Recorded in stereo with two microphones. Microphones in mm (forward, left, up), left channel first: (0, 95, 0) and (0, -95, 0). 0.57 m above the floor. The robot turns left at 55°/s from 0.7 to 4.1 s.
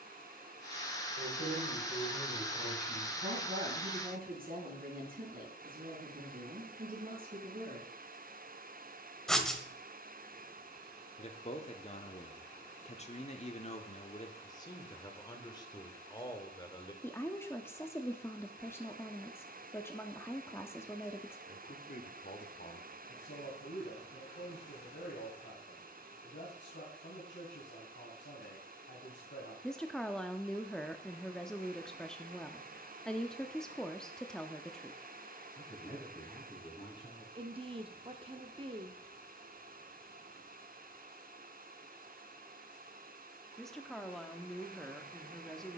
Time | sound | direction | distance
1.2 | keys jangling | 90° right | 5 m
3.2 | a woman speaking | 75° right | 4 m
9.3 | writing | 5° left (ahead or behind) | 1.2 m
11.2 | a man speaking | 35° left (ahead or behind) | 0.9 m
14.4 | a man speaking | 20° left (ahead or behind) | 1.5 m
17.0 | a woman speaking | 15° left (ahead or behind) | 0.7 m
21.5 | a man speaking | 45° left (ahead or behind) | 1.5 m
23.1 | a man speaking | 80° left | 3 m
29.6 | a woman speaking | 5° left (ahead or behind) | 0.6 m
35.5 | a man speaking | 25° left (ahead or behind) | 3.5 m
37.4 | a woman speaking | 30° right (ahead or behind) | 0.9 m
43.6 | a woman speaking | 5° left (ahead or behind) | 1.0 m